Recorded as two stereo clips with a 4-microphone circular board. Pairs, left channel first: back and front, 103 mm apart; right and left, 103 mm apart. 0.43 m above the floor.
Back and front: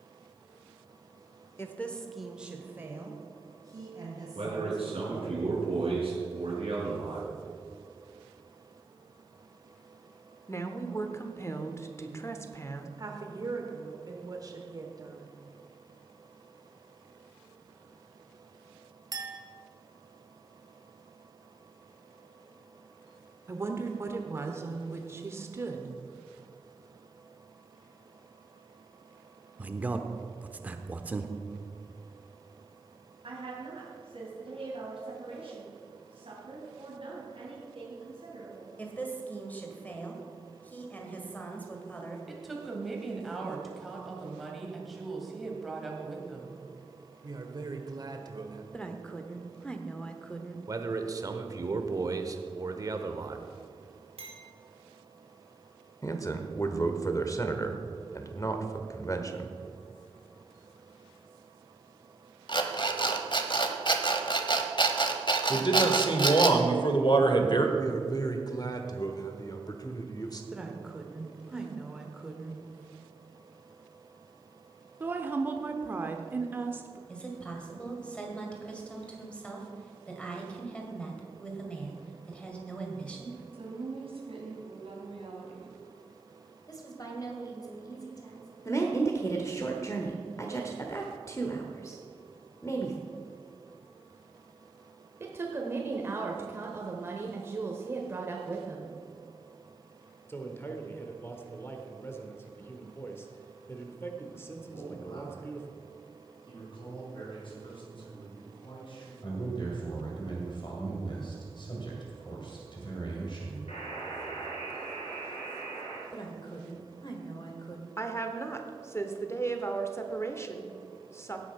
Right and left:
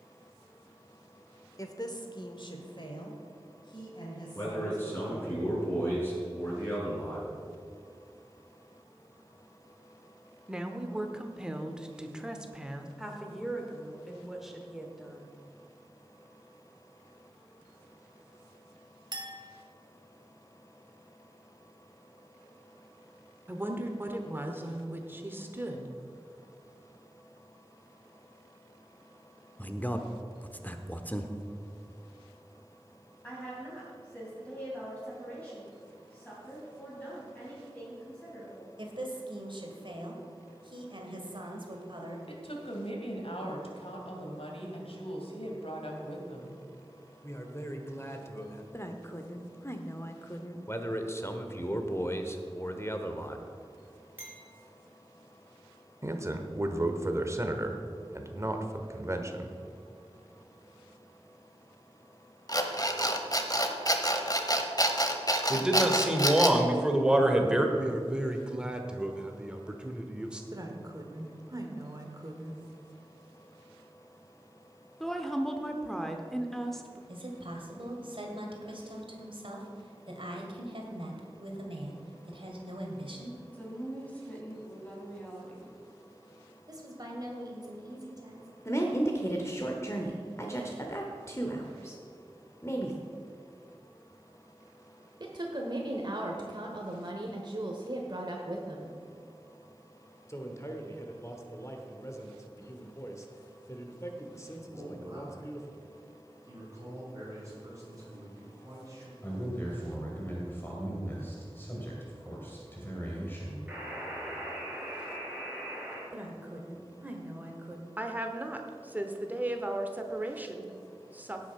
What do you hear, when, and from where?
1.6 s a woman speaking: 130° right, 1.1 m; by 5.3 s 45° right, 3.5 m
4.3 s a man speaking: 25° right, 4.5 m
10.5 s a woman speaking: 165° left, 0.9 m
13.0 s a woman speaking: 5° left, 1.4 m
19.1 s a clink: 50° left, 1.5 m
23.5 s a woman speaking: 40° left, 1.1 m
29.6 s a man speaking: 50° right, 0.8 m
33.2 s a woman speaking: 15° right, 3.5 m
38.8 s a woman speaking: 110° left, 1.9 m
42.3 s a woman speaking: 90° right, 2.5 m
47.2 s a man speaking: 35° right, 1.3 m
48.7 s a woman speaking: 110° right, 0.9 m
50.7 s a man speaking: 35° right, 1.0 m
54.2 s a clink: 15° left, 3.5 m
56.0 s a man speaking: 140° left, 1.1 m
62.5 s an alarm clock: 140° right, 1.0 m
65.5 s a man speaking: 170° left, 1.3 m
67.8 s a man speaking: 165° left, 0.9 m
70.5 s a woman speaking: 80° left, 1.4 m
75.0 s a woman speaking: 10° right, 0.8 m
77.1 s a woman speaking: 105° left, 2 m
83.5 s a woman speaking: 15° right, 3.5 m
86.7 s a woman speaking: 135° left, 2.5 m
88.7 s a woman speaking: 135° right, 1.0 m
95.2 s a woman speaking: 60° left, 1.2 m
100.3 s a man speaking: 130° right, 1.1 m
104.7 s a man speaking: 145° left, 5 m
109.2 s a man speaking: 155° right, 2.5 m
113.7 s a buzzer: 165° left, 3 m
116.1 s a woman speaking: 155° left, 1.4 m
118.0 s a woman speaking: 145° left, 1.0 m